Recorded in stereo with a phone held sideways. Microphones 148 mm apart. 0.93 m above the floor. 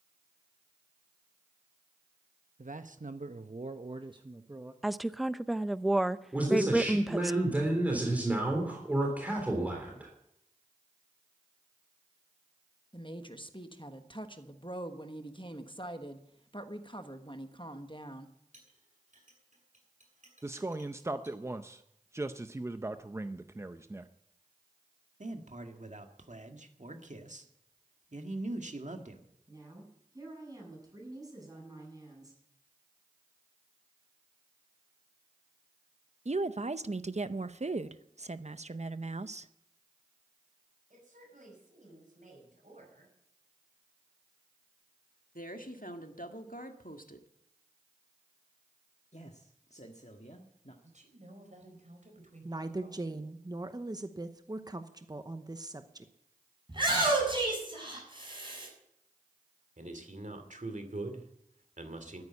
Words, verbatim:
Vast number of war orders from abroad. As to contraband of war, Was Great this a Britain puts sheepland then, as it is now, or a cattle land? The major's speech had a touch of the brogue when he became excited, but recovered when he calmed down. The scullion stopped at once, just as he was about to wring the canary's neck. They had parted without pledge or kiss, yet he knew she loved him. Now, here I am with three nieces on my hands. You advised me to get more food, said Master Meadowmouse. It certainly seems made to order. There she found a double guard posted. Yes, said Sylvia. Not Did you know of that encounter between... Neither Jane nor Elizabeth were comfortable on this subject. Oh, Jesus! And is he not truly good? And must he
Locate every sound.
2.6 s a man speaking: 65° right (ahead or behind), 0.9 m; by 4.7 s 15° right (ahead or behind), 0.9 m
4.8 s a woman speaking: centre (ahead or behind), 0.5 m
6.3 s a man speaking: 10° right (ahead or behind), 3.5 m
12.9 s a woman speaking: 35° left (ahead or behind), 1.3 m
18.5 s a clink: 60° right (ahead or behind), 8 m
20.4 s a man speaking: 20° right (ahead or behind), 0.6 m
25.2 s a man speaking: 60° right (ahead or behind), 1.8 m
29.5 s a woman speaking: 25° right (ahead or behind), 7.5 m
36.2 s a woman speaking: 55° right (ahead or behind), 0.7 m
40.9 s a woman speaking: 60° right (ahead or behind), 6.5 m
45.4 s a woman speaking: 80° left, 1.7 m
49.1 s a man speaking: 55° left (ahead or behind), 1.4 m
50.8 s a woman speaking: 60° right (ahead or behind), 4.5 m
52.5 s a woman speaking: 30° right (ahead or behind), 0.9 m
56.7 s a shout: 35° right (ahead or behind), 8 m
59.8 s a man speaking: 65° right (ahead or behind), 2 m